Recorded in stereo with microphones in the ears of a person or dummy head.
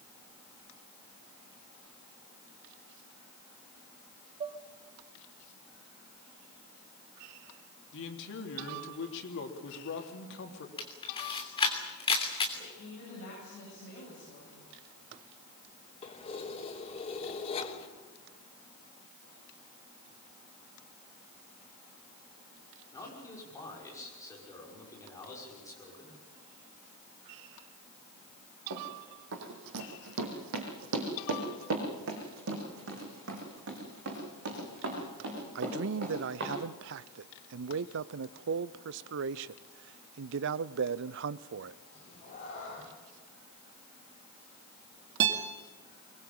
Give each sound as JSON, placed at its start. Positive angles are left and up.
{"t": 4.4, "sound": "dishes clattering", "side_deg": -25, "distance_m": 1.0}
{"t": 7.9, "sound": "a man speaking", "side_deg": 70, "distance_m": 3.5}
{"t": 10.8, "sound": "a camera shutter", "side_deg": 25, "distance_m": 3.0}
{"t": 12.5, "sound": "a woman speaking", "side_deg": 45, "distance_m": 9.0}
{"t": 16.0, "sound": "keys jangling", "side_deg": 35, "distance_m": 3.0}
{"t": 22.9, "sound": "a man speaking", "side_deg": 15, "distance_m": 6.0}
{"t": 28.7, "sound": "running footsteps", "side_deg": -60, "distance_m": 3.5}
{"t": 35.5, "sound": "a man speaking", "side_deg": -65, "distance_m": 0.7}
{"t": 41.9, "sound": "a cat meowing", "side_deg": 35, "distance_m": 6.5}
{"t": 45.2, "sound": "a guitar", "side_deg": -55, "distance_m": 2.0}